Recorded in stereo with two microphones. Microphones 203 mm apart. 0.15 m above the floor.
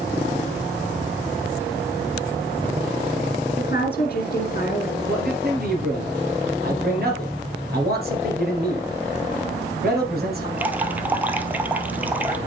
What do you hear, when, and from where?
3.6 s a woman speaking: 55° left (ahead or behind), 2 m
5.1 s a man speaking: 55° right (ahead or behind), 2.5 m
10.6 s dripping: 10° right (ahead or behind), 0.6 m